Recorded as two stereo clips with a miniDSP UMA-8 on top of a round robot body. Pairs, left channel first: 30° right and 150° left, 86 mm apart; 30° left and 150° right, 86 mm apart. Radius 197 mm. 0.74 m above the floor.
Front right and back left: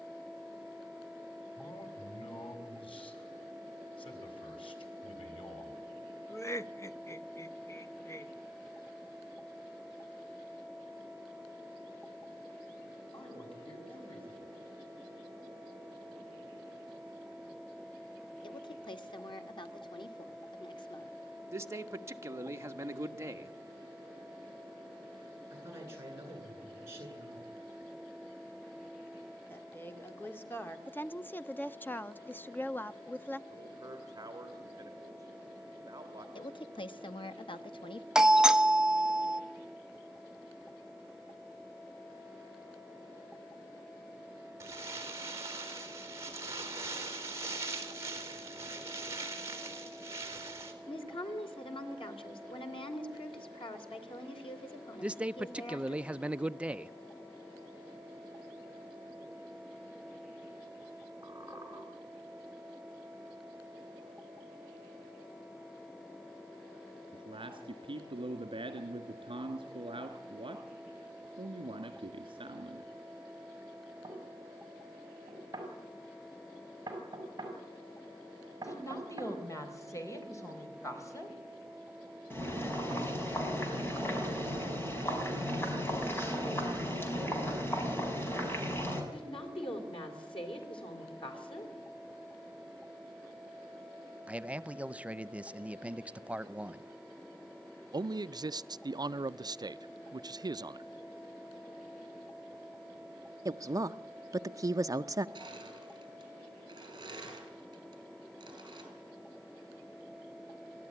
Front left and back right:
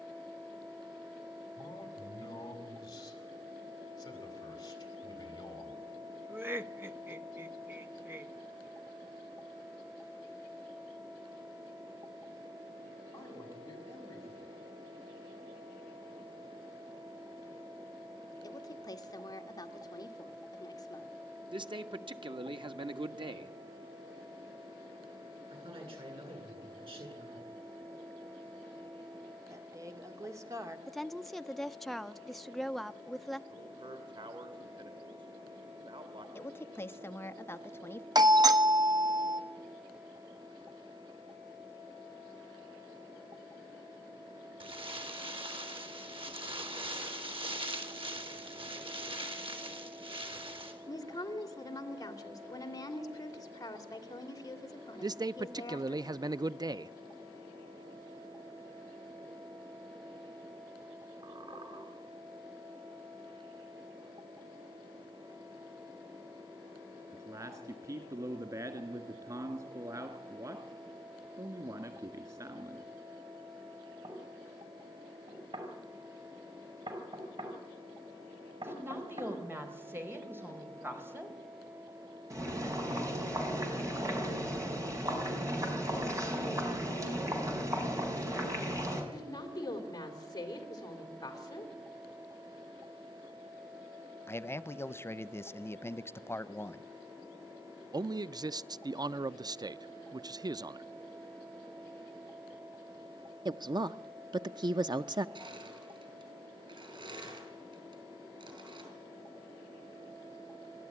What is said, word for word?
knows, said the first with a yawn. It will take place somewhere about the twenty-fourth of next month. This day particularly has been a good day. I thought I'd try another movie and show you. That big, ugly scar. The tendency of the deaf child is to grow up with less. Curved towers and pinnacles. It will take place somewhere about the twenty-fourth. It is commonly said among the gauchos that when a man has proved his prowess by killing a few of his opponents, this day particularly has been a good day. At last you peep below the bed, and with the tongs pull out what? Only one of Goody salmon. Did not the old man say it was only gossip? Did not the old man say it was only gossip? I have amply illustrated this in the appendix to part one. Only exists the honor of the state, which is his honor. It was locked, but the key was outside.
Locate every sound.
1.6 s a man speaking: 15° right, 4.5 m
6.3 s laughter: 85° right, 1.5 m
13.1 s a man speaking: 25° right, 9 m
18.4 s a woman speaking: 15° right, 2 m
21.5 s a man speaking: 155° right, 1.6 m
25.5 s a man speaking: 150° right, 9.5 m
29.5 s a woman speaking: 100° right, 2 m
30.9 s a woman speaking: 55° right, 0.9 m
33.5 s a man speaking: 165° right, 2.5 m
36.4 s a woman speaking: 30° right, 1.3 m
38.1 s a doorbell: 130° right, 1.4 m
44.6 s crumpling: 155° right, 4 m
50.9 s a woman speaking: 20° right, 3 m
55.0 s a man speaking: 135° right, 0.6 m
61.2 s a squeak: 150° right, 6.5 m
67.1 s a man speaking: 170° left, 1.9 m
74.0 s knocking: 160° right, 6.5 m
78.6 s a woman speaking: 85° right, 4.5 m
82.3 s boiling: 95° right, 5 m
89.1 s a woman speaking: 20° right, 4 m
94.3 s a man speaking: 80° left, 0.9 m
97.9 s a man speaking: straight behind, 0.6 m
103.5 s a woman speaking: 165° right, 0.7 m
105.3 s crushing: 170° right, 6.5 m